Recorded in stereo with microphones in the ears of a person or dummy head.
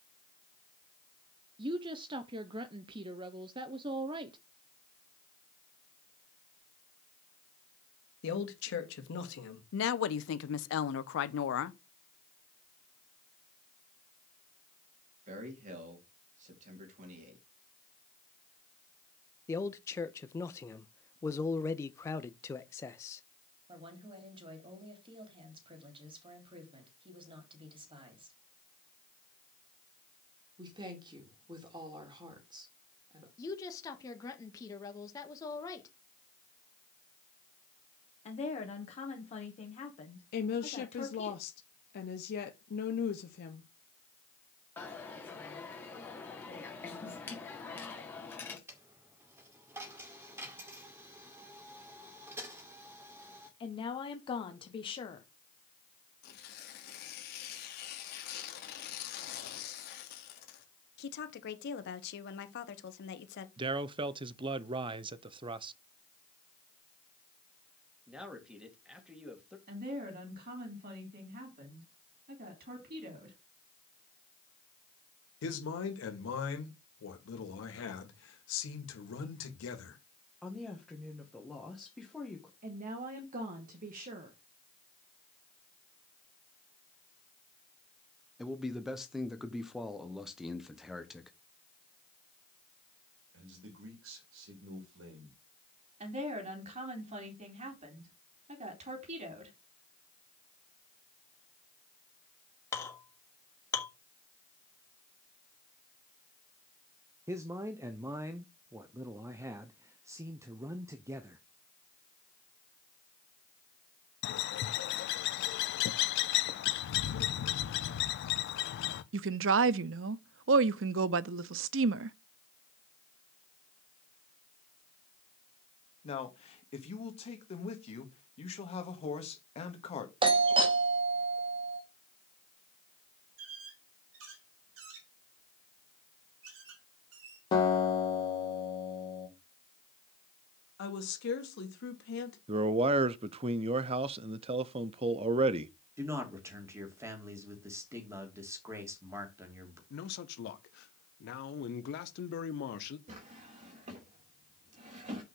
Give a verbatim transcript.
You just stop your gruntin', Peter Ruggles. That was all right. The old church of Nottingham. Now what do you think of Miss Eleanor? Cried Nora. Berry Hill, September twenty-eighth. The old church of Nottingham was already crowded to excess. For one who had enjoyed only a field hand's privileges for improvement, he was not to be despised. We thank you with all our hearts. And you just stop your gruntin', Peter Ruggles. That was all right. And there an uncommon funny thing happened. Emil's ship is lost, and as yet no news of him. And now I am gone, to be sure. He talked a great deal about you when my father told him that you'd said... Darrow felt his blood rise at the thrust. Now repeat it after you have... Th and there an uncommon funny thing happened. I got torpedoed. His mind and mine, what little I had, seemed to run together. On the afternoon of the loss, before you... And now I am gone, to be sure. It will be the best thing that could befall a lusty infant heretic. As the Greeks signal flame. And there an uncommon funny thing happened. I got torpedoed. His mind and mine, what little I had, seemed to run together. You can drive, you know, or you can go by the little steamer. Now, if you will take them with you, you shall have a horse and cart. I was scarcely through pant. There are wires between your house and the telephone pole already. Do not return to your families with the stigma of disgrace marked on your... No such luck. Now in Glastonbury Marsh...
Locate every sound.
1.6 s a woman speaking: 25° right (ahead or behind), 0.7 m
8.2 s a man speaking: 75° left (ahead or behind), 1.9 m
9.7 s a woman speaking: 70° left (ahead or behind), 0.9 m
15.3 s a man speaking: 45° right (ahead or behind), 3 m
19.5 s a man speaking: 20° left (ahead or behind), 0.9 m
23.7 s a woman speaking: 30° right (ahead or behind), 3.5 m
30.6 s a woman speaking: 20° right (ahead or behind), 3 m
33.4 s a woman speaking: 20° left (ahead or behind), 1.5 m
38.2 s a woman speaking: 35° left (ahead or behind), 1.8 m
40.3 s a woman speaking: 60° left (ahead or behind), 1.0 m
44.8 s a dropped coin: 10° left (ahead or behind), 1.8 m
48.7 s a dropped coin: 15° right (ahead or behind), 2.0 m
53.6 s a woman speaking: 25° left (ahead or behind), 1.3 m
56.2 s tearing paper: 45° left (ahead or behind), 1.5 m
61.0 s a woman speaking: 70° left (ahead or behind), 1.5 m
63.6 s a man speaking: 30° right (ahead or behind), 0.6 m
68.1 s a man speaking: 5° right (ahead or behind), 2.5 m
69.7 s a woman speaking: 50° right (ahead or behind), 4 m
75.4 s a man speaking: 70° left (ahead or behind), 2 m
80.4 s a woman speaking: centre (ahead or behind), 1.3 m
82.6 s a woman speaking: 45° right (ahead or behind), 1.3 m
88.4 s a man speaking: 5° right (ahead or behind), 1.0 m
93.3 s a man speaking: 75° right (ahead or behind), 3 m
96.0 s a woman speaking: 35° right (ahead or behind), 4 m
102.7 s a clink: 20° left (ahead or behind), 2.5 m
107.3 s a man speaking: 20° right (ahead or behind), 0.6 m
114.2 s a bird: 60° left (ahead or behind), 0.7 m
119.1 s a woman speaking: 70° right (ahead or behind), 0.6 m
126.0 s a man speaking: 30° left (ahead or behind), 1.7 m
130.2 s a doorbell: 30° right (ahead or behind), 1.0 m
133.4 s a squeak: 75° right (ahead or behind), 3 m
137.5 s a guitar: 20° left (ahead or behind), 1.9 m
140.8 s a woman speaking: 60° left (ahead or behind), 1.9 m
142.5 s a man speaking: 35° right (ahead or behind), 0.5 m
146.0 s a man speaking: 15° right (ahead or behind), 2.5 m
149.9 s a man speaking: 65° left (ahead or behind), 0.8 m
153.1 s a drawer: 40° right (ahead or behind), 2.5 m